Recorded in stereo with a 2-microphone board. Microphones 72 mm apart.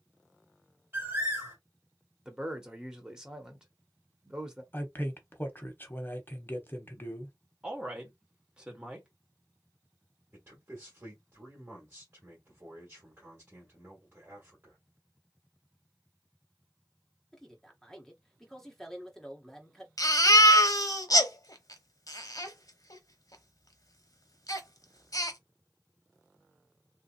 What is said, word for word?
The birds are usually silent. Those that I paint portraits when I can get them to do. All right, said Mike. It took this fleet three months to make the voyage from Constantinople to Africa. But he did not mind it, because he fell in with an old man cut...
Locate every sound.
0.9 s a bird: 30° right (ahead or behind), 2.5 m
2.2 s a man speaking: 10° right (ahead or behind), 0.7 m
4.7 s a man speaking: 30° left (ahead or behind), 0.9 m
7.6 s a woman speaking: 15° right (ahead or behind), 1.6 m
10.3 s a man speaking: 30° right (ahead or behind), 1.8 m
17.3 s a man speaking: 5° left (ahead or behind), 1.3 m
20.0 s a baby crying: 60° left (ahead or behind), 0.8 m